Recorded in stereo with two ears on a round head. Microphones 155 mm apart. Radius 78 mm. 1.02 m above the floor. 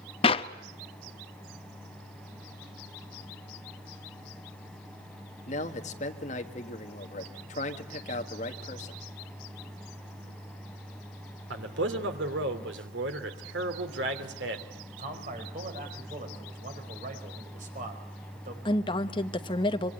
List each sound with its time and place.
0.2 s a clap: 30° left (ahead or behind), 0.8 m
5.5 s a man speaking: 40° left (ahead or behind), 1.9 m
11.5 s a man speaking: 70° right (ahead or behind), 2.5 m
15.0 s a man speaking: 45° right (ahead or behind), 4.5 m
18.6 s a woman speaking: 25° left (ahead or behind), 1.0 m